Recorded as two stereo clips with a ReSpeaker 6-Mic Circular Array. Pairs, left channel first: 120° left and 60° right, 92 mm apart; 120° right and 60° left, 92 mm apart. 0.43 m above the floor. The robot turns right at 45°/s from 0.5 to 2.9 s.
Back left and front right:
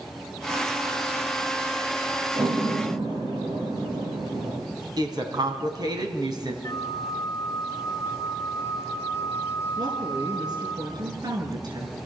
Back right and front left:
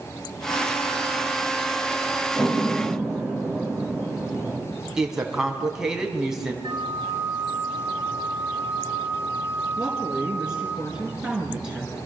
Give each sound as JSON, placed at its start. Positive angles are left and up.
{"t": 2.4, "sound": "a door slam", "azimuth_deg": -60, "distance_m": 8.5}
{"t": 5.0, "sound": "a woman speaking", "azimuth_deg": -25, "distance_m": 3.5}
{"t": 6.6, "sound": "a flute", "azimuth_deg": 70, "distance_m": 1.7}
{"t": 9.8, "sound": "a woman speaking", "azimuth_deg": -20, "distance_m": 5.0}